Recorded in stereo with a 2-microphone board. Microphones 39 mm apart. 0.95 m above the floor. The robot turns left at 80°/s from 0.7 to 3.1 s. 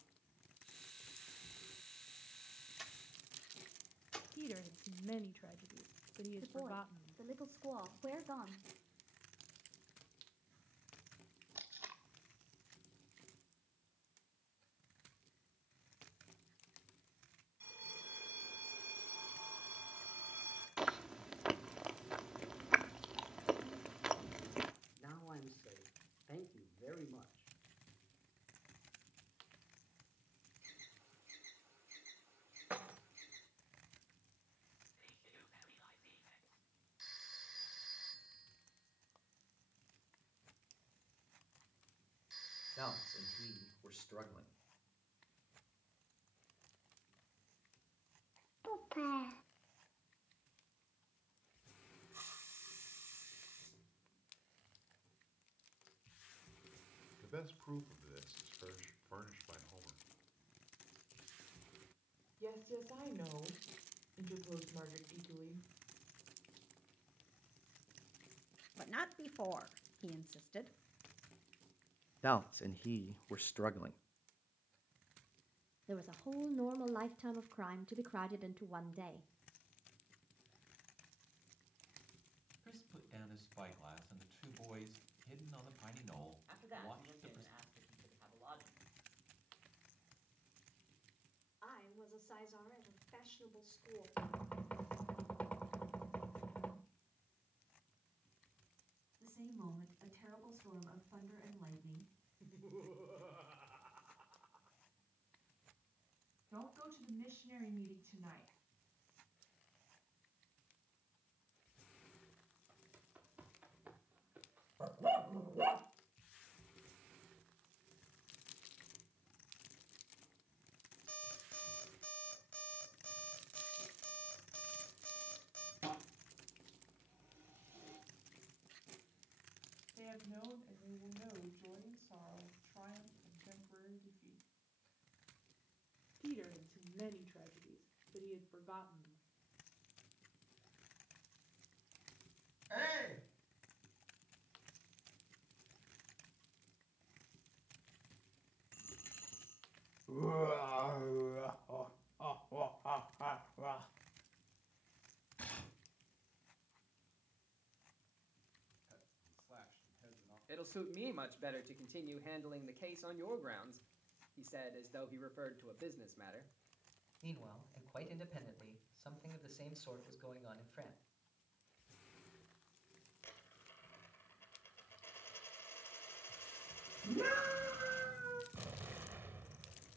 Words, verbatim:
Peter had seen many tragedies, but he has the boy, forgotten. The little squaw, where gone? Now I'm safe. Thank you very much. Phelps and he were struggling. Papa. The best proof of this is furnished, furnished by Homer. Yes, yes, I know, interposed Margaret eagerly. But not before, he insisted. Phelps and he were struggling. There was a whole normal lifetime of crime to be crowded into one day. Chris put down his spyglass, and the two boys, hidden on the piney knoll, After that, watched he went the in and asked if he could have a lodging. I was a sizar at a fashionable school. The same moment, a terrible storm of thunder and lightning. Don't go to the missionary meeting tonight. They have known and they will know joy and sorrow, triumph and temporary defeat. Peter had seen many tragedies, but he had forgotten. Hey! It'll suit me much better to continue handling the case on your grounds, he said, as though he referred to a business matter. Meanwhile, and quite independently, something of the same sort was going on in France.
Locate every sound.
2.8 s breathing: 5° right (ahead or behind), 3 m; by 4.2 s 20° left (ahead or behind), 3 m
4.3 s a woman speaking: 55° left (ahead or behind), 0.9 m
6.4 s a woman speaking: 70° right (ahead or behind), 1.9 m
11.6 s tape being pulled: 65° right (ahead or behind), 1.8 m
17.6 s a bell: 65° right (ahead or behind), 3.5 m
20.8 s chewing: 15° right (ahead or behind), 0.8 m
24.9 s a man speaking: 35° left (ahead or behind), 3 m
30.6 s an alarm: 80° right, 8.5 m
32.7 s keys jangling: 35° right (ahead or behind), 0.5 m
35.0 s whispering: 40° left (ahead or behind), 1.1 m
37.0 s a phone ringing: 10° right (ahead or behind), 3 m
42.8 s a man speaking: 15° left (ahead or behind), 4 m
48.6 s a child speaking: 35° left (ahead or behind), 0.7 m
52.1 s a hiss: 75° right (ahead or behind), 3 m
57.2 s a man speaking: 25° right (ahead or behind), 3 m
62.4 s a woman speaking: 60° right (ahead or behind), 4 m
68.8 s a woman speaking: 25° left (ahead or behind), 1.0 m
72.2 s a man speaking: 50° left (ahead or behind), 0.7 m
75.9 s a woman speaking: 30° right (ahead or behind), 1.1 m
82.6 s a man speaking: 5° left (ahead or behind), 4.5 m
86.5 s a man speaking: 55° right (ahead or behind), 6 m
91.6 s a woman speaking: 20° left (ahead or behind), 4 m
94.2 s knocking: 35° left (ahead or behind), 2 m
99.2 s a woman speaking: 80° right, 9 m
102.4 s laughter: 30° right (ahead or behind), 2.5 m
106.5 s a woman speaking: 80° right, 8.5 m
112.7 s footsteps: 30° right (ahead or behind), 9.5 m; by 114.7 s 45° right (ahead or behind), 8.5 m
114.8 s a dog barking: 65° right (ahead or behind), 1.8 m
121.1 s an alarm clock: 35° left (ahead or behind), 3.5 m
125.8 s a thud: 65° right (ahead or behind), 6.5 m
130.0 s a woman speaking: 80° right, 5.5 m
136.2 s a woman speaking: 5° left (ahead or behind), 1.9 m
142.7 s a shout: 45° right (ahead or behind), 9 m
148.7 s a dropped coin: 60° left (ahead or behind), 2.5 m
150.1 s laughter: 35° left (ahead or behind), 1.0 m
155.4 s tearing paper: 35° left (ahead or behind), 3 m
158.9 s a man speaking: 85° right, 6.5 m
160.5 s a man speaking: 65° right (ahead or behind), 1.9 m
167.2 s a man speaking: 10° left (ahead or behind), 4.5 m
173.2 s a dropped coin: 65° left (ahead or behind), 3.5 m
177.0 s a scream: 85° right, 9 m
178.5 s an explosion: 60° right (ahead or behind), 1.3 m